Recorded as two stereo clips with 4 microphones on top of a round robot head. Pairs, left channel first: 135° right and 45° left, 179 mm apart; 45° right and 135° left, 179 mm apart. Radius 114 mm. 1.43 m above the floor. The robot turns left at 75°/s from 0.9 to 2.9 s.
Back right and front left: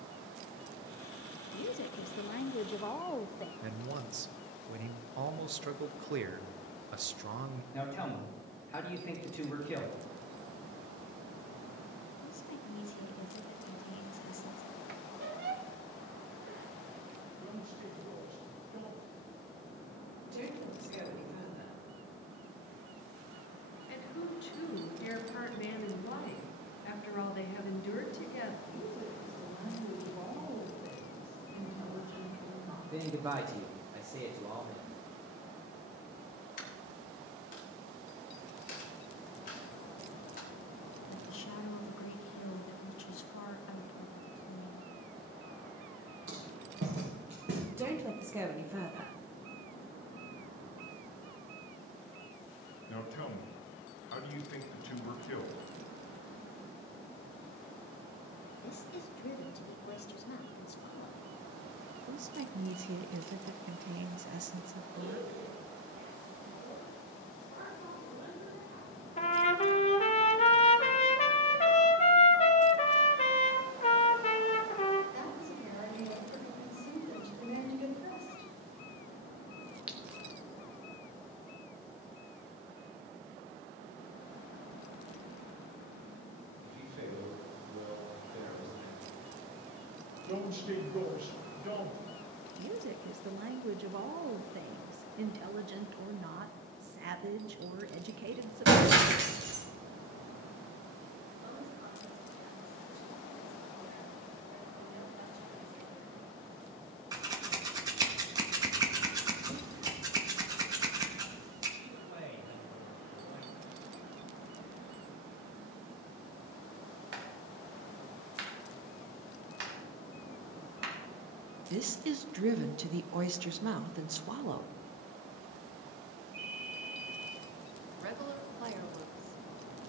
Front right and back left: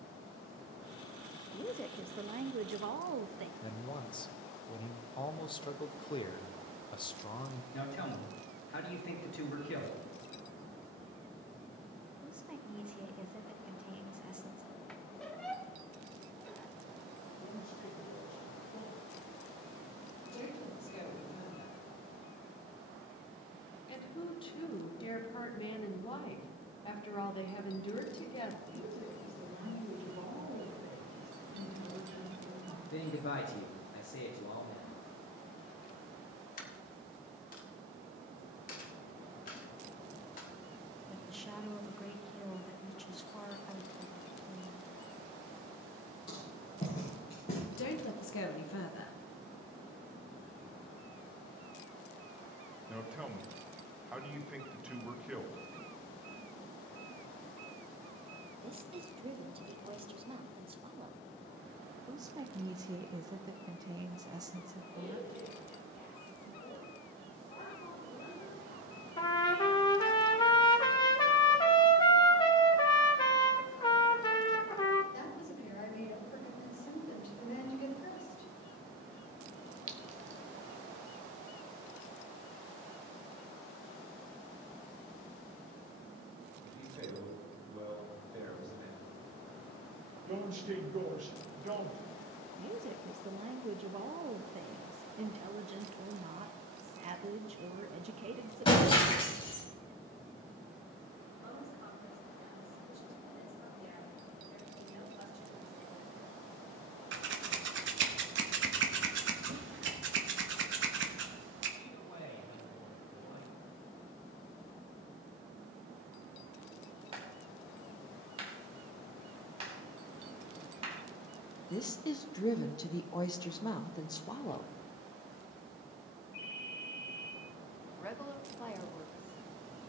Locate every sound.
1.5 s a woman speaking: 105° right, 0.5 m; by 3.5 s 150° left, 0.5 m
3.6 s a man speaking: 20° left, 0.7 m
7.7 s a man speaking: 55° right, 3 m
12.2 s a woman speaking: 140° right, 1.1 m
14.9 s a squeak: 40° left, 0.6 m
17.4 s a man speaking: straight ahead, 2.5 m
20.2 s a woman speaking: 15° left, 5 m
23.9 s a woman speaking: 110° right, 1.5 m
28.7 s a woman speaking: 115° left, 4 m
32.9 s a man speaking: 25° right, 1.4 m
36.6 s a dropped coin: 90° right, 1.7 m
41.1 s a woman speaking: 135° right, 1.2 m
46.3 s footsteps: 20° left, 6 m; by 47.6 s 15° left, 5 m
47.7 s a woman speaking: 35° right, 0.9 m
52.9 s a man speaking: 140° right, 1.6 m
58.6 s a woman speaking: 165° right, 1.1 m
62.1 s a woman speaking: 65° left, 0.5 m
64.9 s a woman speaking: 20° left, 5 m
69.2 s a trumpet: 100° right, 0.6 m
75.1 s a woman speaking: 5° left, 4.5 m
79.9 s a clink: 125° left, 0.5 m
86.6 s a man speaking: 65° left, 6 m
90.2 s a man speaking: 85° left, 3 m
92.6 s a woman speaking: 80° left, 0.6 m
98.7 s breaking glass: 20° left, 2.5 m
101.3 s a woman speaking: 85° left, 6.5 m
107.1 s scissors: 115° left, 1.0 m
111.8 s a man speaking: 20° left, 4 m
117.1 s a clap: 75° left, 2 m
121.7 s a woman speaking: 25° left, 0.7 m
126.3 s a ringtone: 15° right, 4.5 m
128.0 s a woman speaking: 35° left, 1.0 m